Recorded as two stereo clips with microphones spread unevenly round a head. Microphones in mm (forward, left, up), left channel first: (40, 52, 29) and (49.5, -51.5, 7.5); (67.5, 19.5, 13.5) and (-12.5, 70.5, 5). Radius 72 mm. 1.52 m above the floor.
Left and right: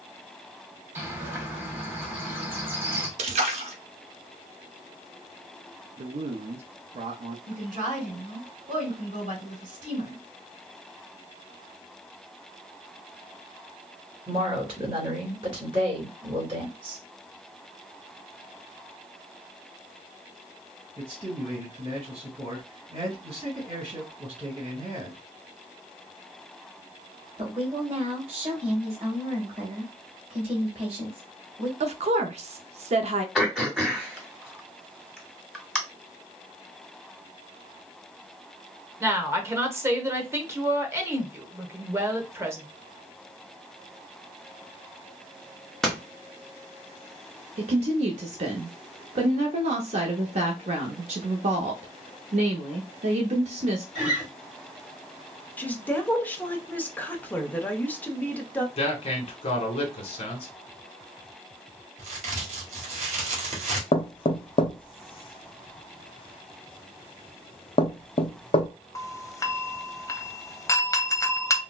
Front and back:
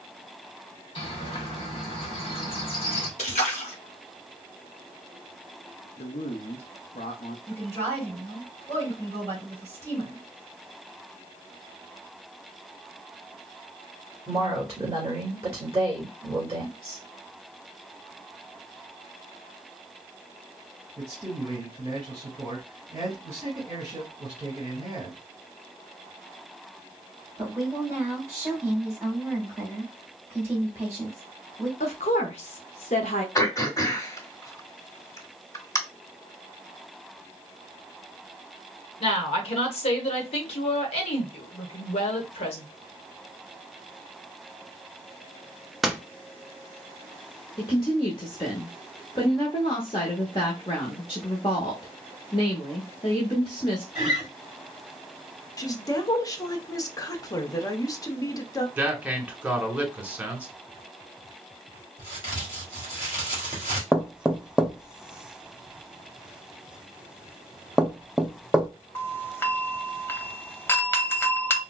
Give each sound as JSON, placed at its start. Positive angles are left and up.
{"t": 0.9, "sound": "a bird", "azimuth_deg": -10, "distance_m": 1.3}
{"t": 3.2, "sound": "a splash", "azimuth_deg": -75, "distance_m": 1.0}
{"t": 6.0, "sound": "a man speaking", "azimuth_deg": -55, "distance_m": 0.6}
{"t": 7.5, "sound": "a woman speaking", "azimuth_deg": -100, "distance_m": 2.0}
{"t": 14.3, "sound": "a woman speaking", "azimuth_deg": -140, "distance_m": 1.9}
{"t": 21.0, "sound": "a man speaking", "azimuth_deg": -140, "distance_m": 2.0}
{"t": 27.4, "sound": "a woman speaking", "azimuth_deg": -135, "distance_m": 1.5}
{"t": 31.8, "sound": "a woman speaking", "azimuth_deg": -70, "distance_m": 0.6}
{"t": 33.4, "sound": "throat clearing", "azimuth_deg": 15, "distance_m": 1.9}
{"t": 39.0, "sound": "a woman speaking", "azimuth_deg": -20, "distance_m": 1.1}
{"t": 45.8, "sound": "a door slam", "azimuth_deg": 50, "distance_m": 0.8}
{"t": 47.6, "sound": "a woman speaking", "azimuth_deg": -95, "distance_m": 0.7}
{"t": 54.0, "sound": "a guitar", "azimuth_deg": -145, "distance_m": 1.8}
{"t": 55.6, "sound": "a woman speaking", "azimuth_deg": 20, "distance_m": 1.0}
{"t": 58.8, "sound": "a man speaking", "azimuth_deg": 75, "distance_m": 1.4}
{"t": 62.0, "sound": "a crack", "azimuth_deg": -80, "distance_m": 1.6}
{"t": 63.9, "sound": "knocking", "azimuth_deg": 65, "distance_m": 0.6}
{"t": 69.0, "sound": "a doorbell", "azimuth_deg": 35, "distance_m": 0.8}